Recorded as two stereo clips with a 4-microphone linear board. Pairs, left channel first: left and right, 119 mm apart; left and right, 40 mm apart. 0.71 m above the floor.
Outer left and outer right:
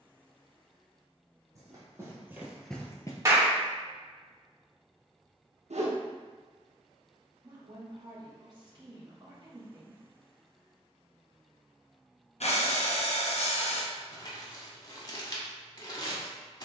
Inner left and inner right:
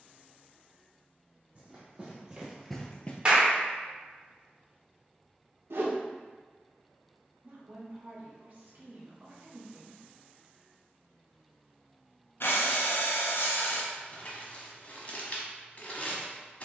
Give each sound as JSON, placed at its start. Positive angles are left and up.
{"t": 1.6, "sound": "running footsteps", "side_deg": -30, "distance_m": 1.9}
{"t": 3.2, "sound": "a clap", "side_deg": -25, "distance_m": 1.1}
{"t": 5.7, "sound": "a whoosh", "side_deg": -80, "distance_m": 0.7}
{"t": 7.4, "sound": "a woman speaking", "side_deg": -40, "distance_m": 1.3}
{"t": 12.4, "sound": "breathing", "side_deg": 70, "distance_m": 0.6}
{"t": 13.9, "sound": "crumpling", "side_deg": 35, "distance_m": 0.9}